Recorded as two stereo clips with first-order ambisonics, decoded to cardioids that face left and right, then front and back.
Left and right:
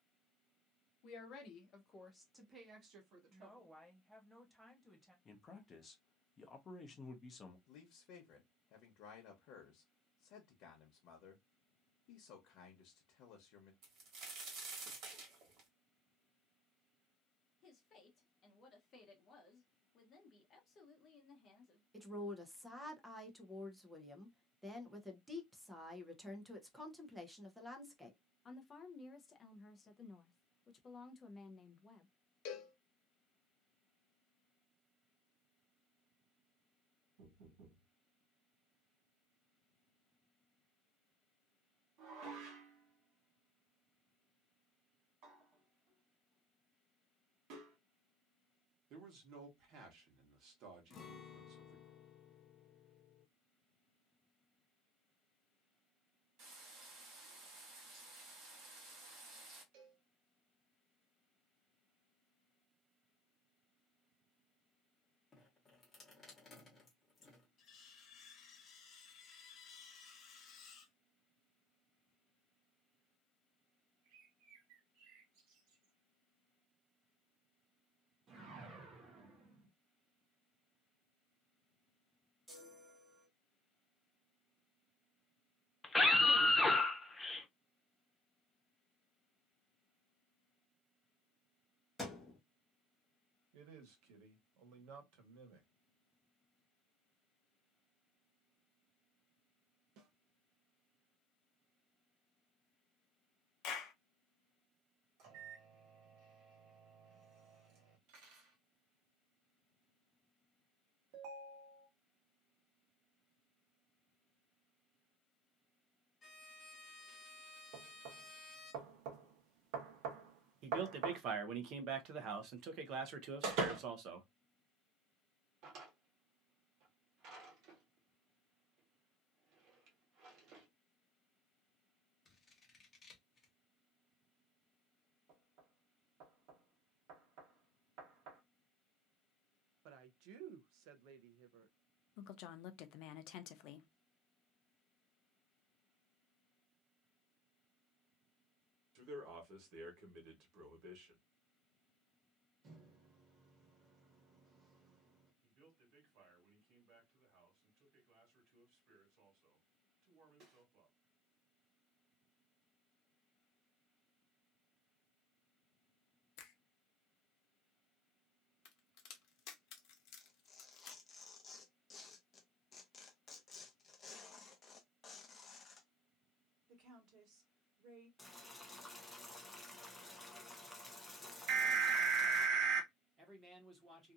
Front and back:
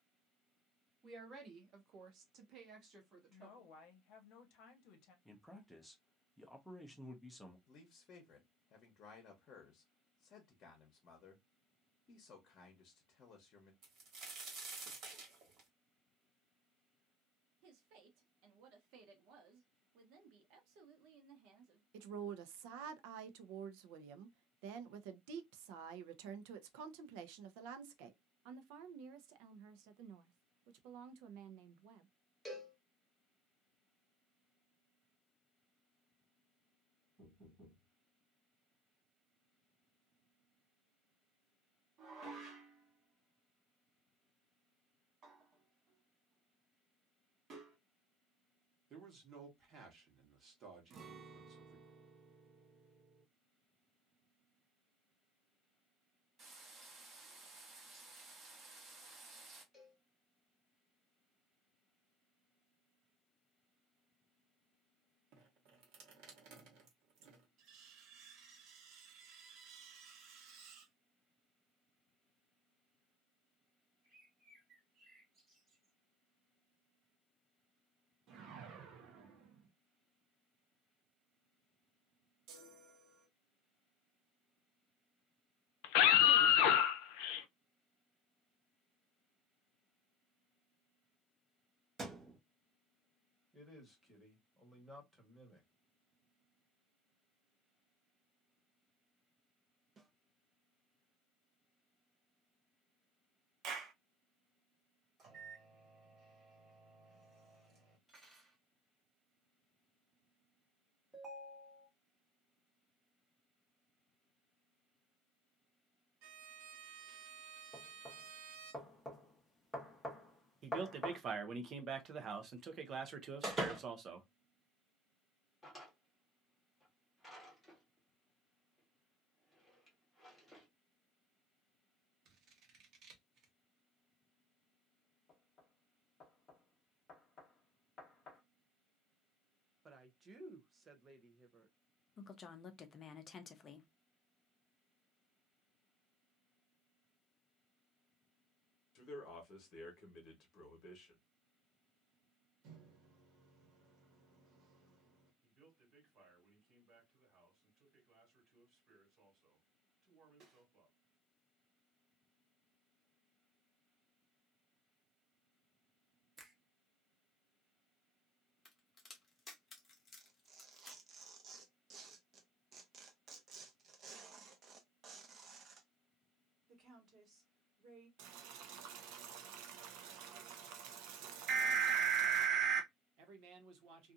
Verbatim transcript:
We are ready, of course, to pay extra for the trouble. No, I have no time to attend. In practice, the operation would be some... Leif's favorite, having dried up hers, said to Ghanem's mother, "Be so kind as to tell us your... His fate, and what a fate it was, would then be absolutely in the hands of... It rolled a sad eye towards William, then with a deep sigh returned to its contemplation of the landscape. On the farm nearest to Elmhurst at the north, which belonged to a man named Webb. There was no passion in the stodgy movements of the... It is, Kitty, only not to mimic. He built a big fire when he came back to the house and took a glass or two of spirits also. But I do, said Lady Hibbert. Uncle John looked at the man attentively. Through their office, they are committed to prohibition. He built a big fire when he came back to the house and took a glass or two of spirits also, to warm himself up. The Countess, Ray... Every man was watching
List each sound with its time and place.
1.0 s a woman speaking: 120° left, 1.2 m; by 3.7 s 115° right, 1.3 m
3.3 s a woman speaking: 5° right, 0.8 m
5.2 s a man speaking: 85° left, 0.5 m
7.7 s a man speaking: 55° left, 0.8 m
13.8 s a crack: 130° right, 1.4 m
17.6 s a woman speaking: 150° left, 0.9 m
21.9 s a woman speaking: 175° right, 0.6 m
28.4 s a woman speaking: 160° left, 0.6 m
32.5 s a cowbell: 85° left, 0.8 m
37.2 s knocking: 115° right, 1.5 m
42.0 s dishes clattering: 120° right, 1.7 m
48.9 s a man speaking: 125° right, 1.1 m
50.9 s a guitar: 135° left, 0.5 m
56.4 s frying: 125° right, 1.7 m
59.7 s a cowbell: 85° right, 1.4 m
65.3 s dripping: 165° left, 1.2 m
67.6 s cutlery clinking: 145° left, 0.7 m
74.0 s a bird: 110° right, 1.4 m
78.3 s a whoosh: 140° right, 0.7 m
82.5 s a chime: 170° right, 0.9 m
85.8 s a scream: 5° left, 0.6 m
92.0 s a thud: straight behind, 1.2 m
93.5 s a man speaking: 85° right, 1.2 m
100.0 s a snare drum: 115° right, 0.7 m
103.6 s a clap: 130° left, 0.7 m
105.2 s a microwave: 120° right, 1.5 m
108.1 s cutlery clinking: 105° right, 1.4 m
111.1 s a ringtone: 95° right, 1.0 m
116.2 s a violin: 160° left, 0.8 m
117.7 s knocking: 85° right, 0.7 m
120.6 s a man speaking: 125° right, 0.6 m
123.4 s a door slam: 105° right, 1.1 m
125.6 s a drawer: 90° right, 1.0 m
132.2 s scissors: 155° left, 0.8 m
135.3 s knocking: 65° right, 1.0 m
139.8 s a woman speaking: 110° right, 0.6 m
142.2 s a woman speaking: 65° left, 0.5 m
148.9 s a man speaking: 50° right, 1.1 m
152.6 s a microwave: 145° right, 1.2 m
155.4 s a man speaking: 115° right, 1.7 m
160.4 s a snare drum: 135° right, 1.5 m
166.4 s a finger snap: 100° left, 0.6 m
168.7 s a crack: 70° left, 0.9 m
170.2 s tearing paper: 145° left, 0.6 m
176.7 s a woman speaking: 125° right, 1.3 m
178.2 s boiling: straight behind, 0.5 m
181.5 s an alarm: 125° right, 0.7 m
183.2 s a man speaking: 160° right, 1.0 m